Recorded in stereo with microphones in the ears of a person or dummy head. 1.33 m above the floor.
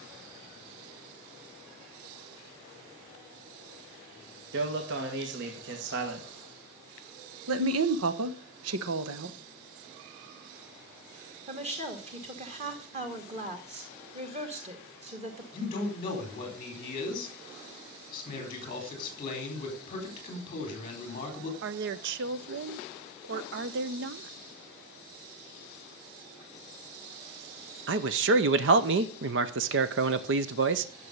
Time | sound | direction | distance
4.5 | a man speaking | 60° right (ahead or behind) | 1.9 m
7.5 | a woman speaking | 80° right | 1.2 m
11.5 | a woman speaking | 30° right (ahead or behind) | 2.5 m
15.5 | a man speaking | 30° left (ahead or behind) | 4 m
21.6 | a woman speaking | 60° right (ahead or behind) | 0.7 m
27.9 | a man speaking | 60° right (ahead or behind) | 0.8 m